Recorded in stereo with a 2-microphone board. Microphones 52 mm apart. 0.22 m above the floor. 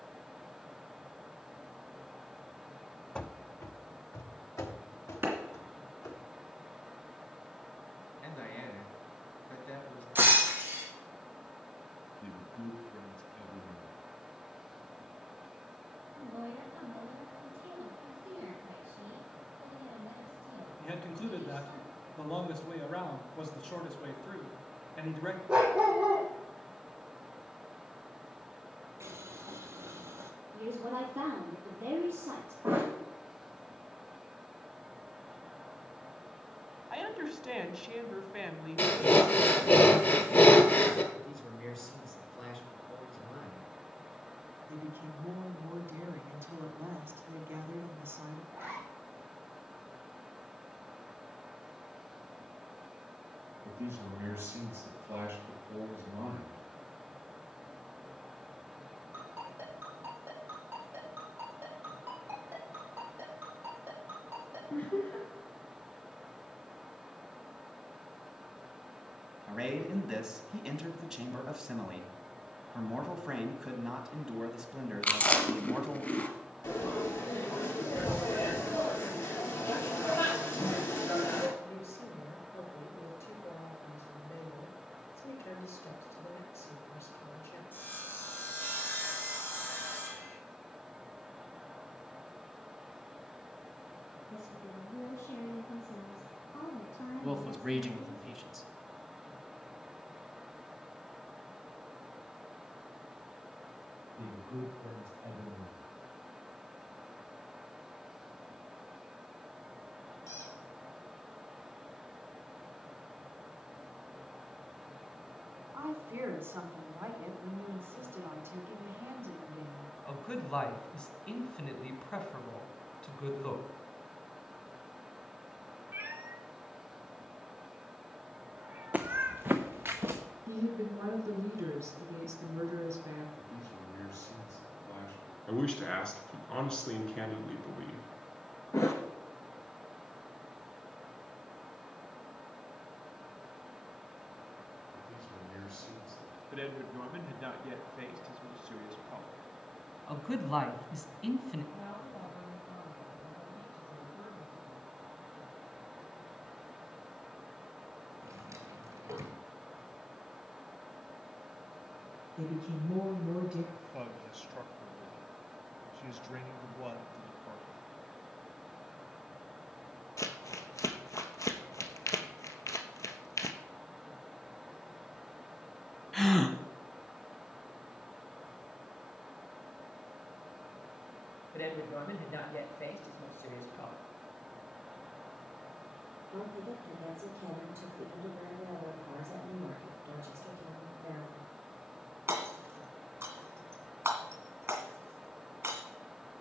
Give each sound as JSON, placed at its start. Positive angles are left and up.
{"t": 3.1, "sound": "running footsteps", "side_deg": 20, "distance_m": 0.6}
{"t": 5.2, "sound": "a clap", "side_deg": -45, "distance_m": 2.5}
{"t": 8.2, "sound": "a man speaking", "side_deg": 35, "distance_m": 1.7}
{"t": 10.2, "sound": "breaking glass", "side_deg": -40, "distance_m": 4.0}
{"t": 12.2, "sound": "a man speaking", "side_deg": 20, "distance_m": 0.9}
{"t": 16.1, "sound": "a woman speaking", "side_deg": -45, "distance_m": 6.0}
{"t": 20.8, "sound": "a man speaking", "side_deg": 20, "distance_m": 1.2}
{"t": 25.5, "sound": "a dog barking", "side_deg": -20, "distance_m": 4.0}
{"t": 29.0, "sound": "boiling", "side_deg": -60, "distance_m": 1.7}
{"t": 30.5, "sound": "a woman speaking", "side_deg": -40, "distance_m": 6.0}
{"t": 32.6, "sound": "a thud", "side_deg": -40, "distance_m": 4.5}
{"t": 36.9, "sound": "a woman speaking", "side_deg": -10, "distance_m": 1.1}
{"t": 38.8, "sound": "breathing", "side_deg": 45, "distance_m": 1.3}
{"t": 41.1, "sound": "a man speaking", "side_deg": 5, "distance_m": 3.0}
{"t": 44.7, "sound": "a woman speaking", "side_deg": -50, "distance_m": 1.5}
{"t": 48.5, "sound": "a zipper", "side_deg": -45, "distance_m": 6.0}
{"t": 53.6, "sound": "a man speaking", "side_deg": -40, "distance_m": 5.5}
{"t": 59.1, "sound": "a ringtone", "side_deg": -45, "distance_m": 4.0}
{"t": 64.7, "sound": "laughter", "side_deg": 30, "distance_m": 1.6}
{"t": 69.5, "sound": "a man speaking", "side_deg": -10, "distance_m": 1.8}
{"t": 75.0, "sound": "chewing", "side_deg": 35, "distance_m": 1.6}
{"t": 76.6, "sound": "frying", "side_deg": 70, "distance_m": 3.5}
{"t": 81.6, "sound": "a woman speaking", "side_deg": 65, "distance_m": 4.0}
{"t": 87.7, "sound": "sawing", "side_deg": 40, "distance_m": 3.0}
{"t": 94.3, "sound": "a woman speaking", "side_deg": 60, "distance_m": 2.0}
{"t": 97.2, "sound": "a man speaking", "side_deg": 0, "distance_m": 1.6}
{"t": 104.2, "sound": "a man speaking", "side_deg": -45, "distance_m": 6.0}
{"t": 110.3, "sound": "a squeak", "side_deg": 80, "distance_m": 4.0}
{"t": 115.7, "sound": "a woman speaking", "side_deg": -45, "distance_m": 2.0}
{"t": 120.0, "sound": "a man speaking", "side_deg": 20, "distance_m": 1.5}
{"t": 125.9, "sound": "a cat meowing", "side_deg": -50, "distance_m": 0.8}
{"t": 128.9, "sound": "footsteps", "side_deg": -25, "distance_m": 1.0}
{"t": 130.5, "sound": "a woman speaking", "side_deg": -65, "distance_m": 4.0}
{"t": 133.3, "sound": "a man speaking", "side_deg": 70, "distance_m": 4.5}
{"t": 135.5, "sound": "a man speaking", "side_deg": 15, "distance_m": 2.5}
{"t": 138.7, "sound": "a thud", "side_deg": 75, "distance_m": 1.7}
{"t": 144.9, "sound": "a man speaking", "side_deg": 15, "distance_m": 3.5}
{"t": 146.5, "sound": "a man speaking", "side_deg": -15, "distance_m": 1.3}
{"t": 150.1, "sound": "a man speaking", "side_deg": 0, "distance_m": 1.3}
{"t": 151.7, "sound": "a woman speaking", "side_deg": 35, "distance_m": 3.5}
{"t": 158.2, "sound": "a drawer", "side_deg": -75, "distance_m": 2.0}
{"t": 162.4, "sound": "a woman speaking", "side_deg": -15, "distance_m": 2.0}
{"t": 163.7, "sound": "a man speaking", "side_deg": -5, "distance_m": 1.0}
{"t": 170.2, "sound": "crumpling", "side_deg": 85, "distance_m": 1.1}
{"t": 176.1, "sound": "a gasp", "side_deg": 5, "distance_m": 0.9}
{"t": 181.5, "sound": "a man speaking", "side_deg": 55, "distance_m": 3.0}
{"t": 186.3, "sound": "a woman speaking", "side_deg": -50, "distance_m": 5.0}
{"t": 192.3, "sound": "hammering", "side_deg": -55, "distance_m": 2.0}